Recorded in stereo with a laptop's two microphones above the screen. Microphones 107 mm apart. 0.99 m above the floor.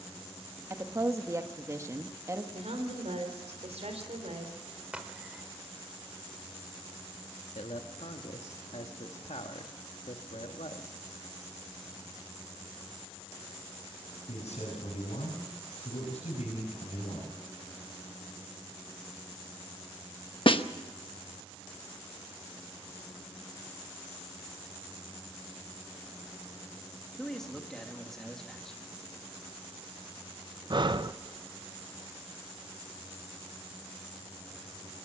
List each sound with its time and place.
0.7 s a woman speaking: 30° right (ahead or behind), 1.1 m
2.5 s a woman speaking: 75° right (ahead or behind), 3.5 m
4.9 s a crack: 10° right (ahead or behind), 1.2 m
7.5 s a man speaking: 80° left, 1.3 m
14.3 s a man speaking: 85° left, 6 m
20.5 s a snare drum: 50° left (ahead or behind), 0.8 m
27.2 s a man speaking: 5° left (ahead or behind), 1.7 m
30.7 s breathing: 45° right (ahead or behind), 0.7 m